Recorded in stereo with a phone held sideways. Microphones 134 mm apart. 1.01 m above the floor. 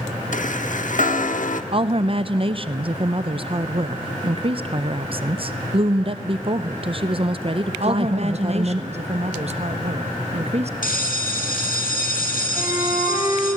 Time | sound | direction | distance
0.3 | a chime | 65° left (ahead or behind) | 1.1 m
1.7 | a woman speaking | 40° right (ahead or behind) | 0.6 m
7.8 | a woman speaking | 50° right (ahead or behind) | 1.3 m
10.8 | a bell | 80° left | 2.5 m
12.5 | a flute | 25° right (ahead or behind) | 6.5 m